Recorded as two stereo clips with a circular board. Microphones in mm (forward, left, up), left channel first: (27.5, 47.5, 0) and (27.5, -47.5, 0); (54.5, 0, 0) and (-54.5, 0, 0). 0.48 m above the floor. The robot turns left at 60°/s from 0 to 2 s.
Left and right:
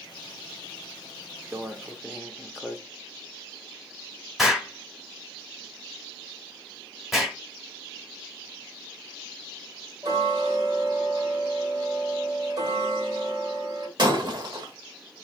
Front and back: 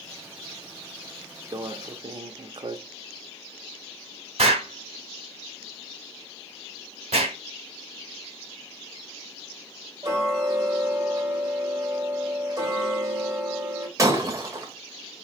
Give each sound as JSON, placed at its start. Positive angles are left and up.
{"t": 1.5, "sound": "a microwave", "azimuth_deg": -150, "distance_m": 0.6}
{"t": 4.4, "sound": "an explosion", "azimuth_deg": 180, "distance_m": 1.2}
{"t": 10.0, "sound": "ticking", "azimuth_deg": -130, "distance_m": 1.5}
{"t": 14.0, "sound": "breaking glass", "azimuth_deg": -120, "distance_m": 1.2}